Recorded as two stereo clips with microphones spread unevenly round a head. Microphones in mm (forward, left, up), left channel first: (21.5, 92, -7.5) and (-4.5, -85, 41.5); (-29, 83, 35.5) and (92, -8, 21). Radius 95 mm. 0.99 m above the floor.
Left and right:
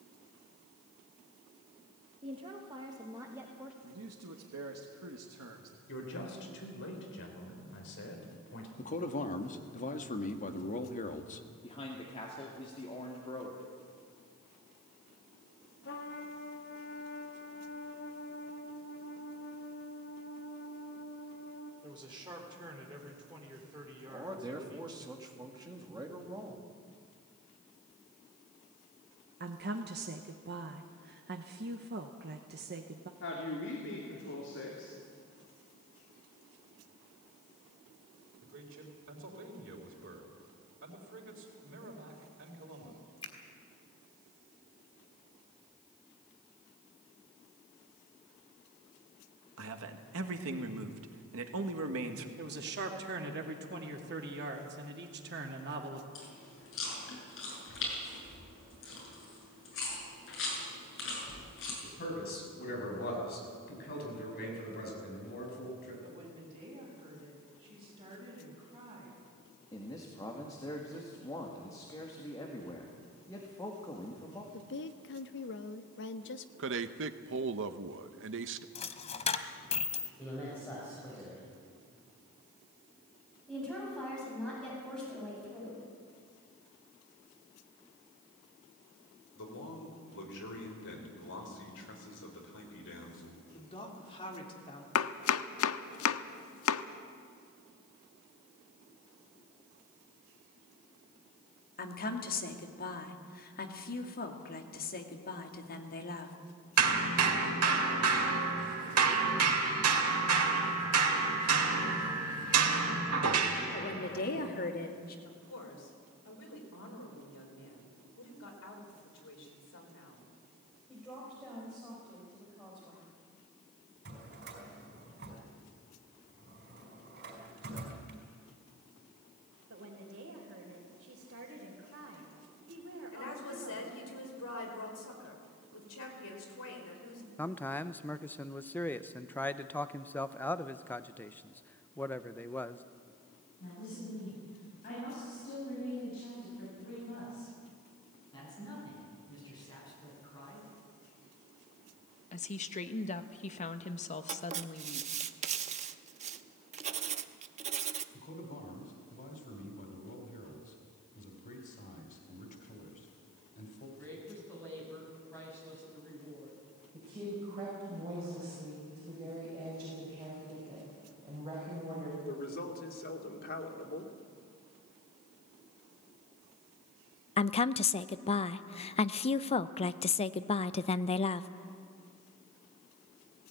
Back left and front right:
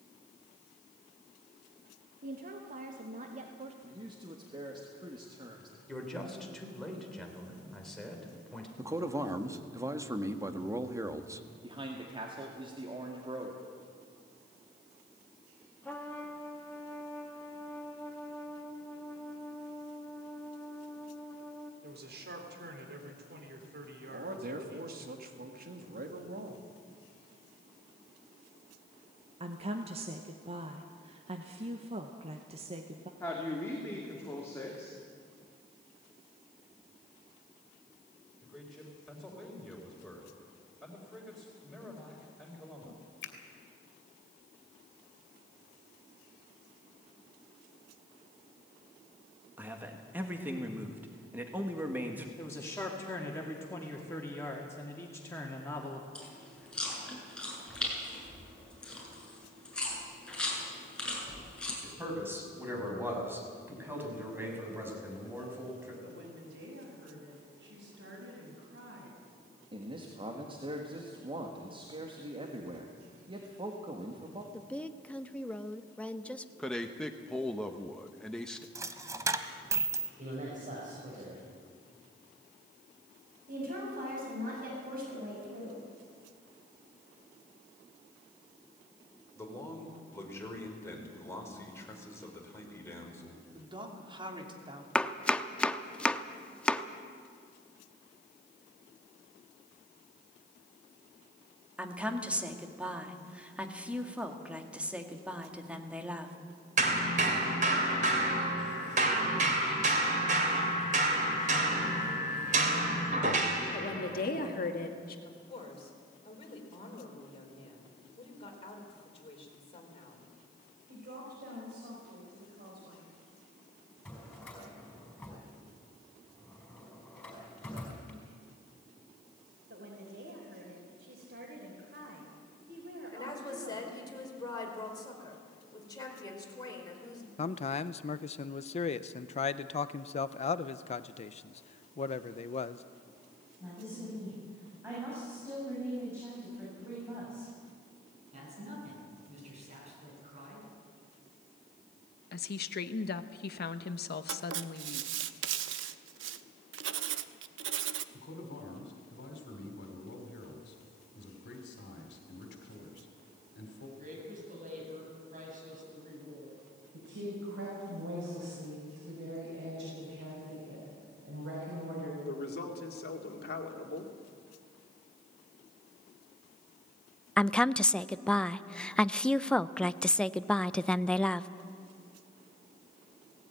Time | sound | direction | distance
2.2 | a woman speaking | 30° right | 1.7 m
3.8 | a man speaking | 100° right | 1.5 m
5.9 | a man speaking | 55° left | 3.5 m
8.8 | a man speaking | 35° left | 1.5 m
11.6 | a man speaking | 20° left | 2.0 m
15.8 | a trumpet | 60° left | 2 m
21.8 | a man speaking | 30° right | 3.5 m
24.1 | a man speaking | 25° right | 2.5 m
29.4 | a woman speaking | 65° right | 1.1 m
33.2 | a woman speaking | 70° left | 3 m
38.4 | a man speaking | 130° right | 4 m
43.2 | a finger snap | 145° left | 2.5 m
49.6 | a man speaking | 115° right | 1.7 m
52.4 | a man speaking | 140° right | 2 m
56.1 | chewing | 60° left | 7.5 m
61.8 | a man speaking | 40° left | 6.5 m
66.0 | a woman speaking | 35° right | 7.5 m
69.7 | a man speaking | 15° left | 2 m
74.5 | a woman speaking | 60° left | 1.1 m
76.6 | a man speaking | 130° right | 0.9 m
78.8 | a dropped coin | 25° left | 0.9 m
80.2 | a man speaking | straight ahead | 6.5 m
83.5 | a woman speaking | 5° right | 8 m
89.3 | a man speaking | 70° left | 5 m
93.5 | a man speaking | 20° left | 3 m
95.0 | chopping | 65° left | 0.7 m
101.8 | a woman speaking | 45° left | 2 m
106.8 | hammering | 90° right | 3 m
113.7 | a woman speaking | 115° left | 2 m
115.2 | a woman speaking | 90° left | 4.5 m
120.9 | a woman speaking | 10° right | 5 m
124.0 | a drawer | 135° right | 4.5 m
129.7 | a woman speaking | 75° right | 3.5 m
133.1 | a woman speaking | 75° left | 4.5 m
137.4 | a man speaking | 130° left | 0.6 m
143.6 | a woman speaking | 40° left | 7.5 m
148.3 | a man speaking | 10° left | 9.5 m
152.3 | a woman speaking | 125° left | 0.9 m
154.3 | writing | 50° right | 0.7 m
158.1 | a man speaking | 135° left | 2.5 m
164.0 | a woman speaking | straight ahead | 7.5 m
166.9 | a woman speaking | 35° right | 6.5 m
172.2 | a woman speaking | 125° left | 2 m
177.4 | a woman speaking | 55° left | 0.5 m